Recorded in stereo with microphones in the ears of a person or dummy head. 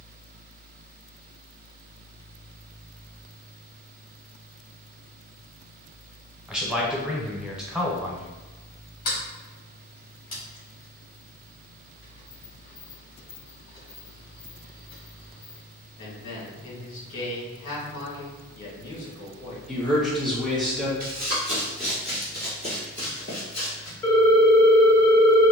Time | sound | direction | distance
6.5 | a man speaking | centre (ahead or behind) | 0.8 m
9.1 | a sliding door | 30° left (ahead or behind) | 1.4 m
16.0 | a man speaking | 55° left (ahead or behind) | 2.0 m
19.7 | a man speaking | centre (ahead or behind) | 1.2 m
21.0 | running footsteps | 15° right (ahead or behind) | 1.7 m
24.0 | a ringtone | 15° left (ahead or behind) | 0.7 m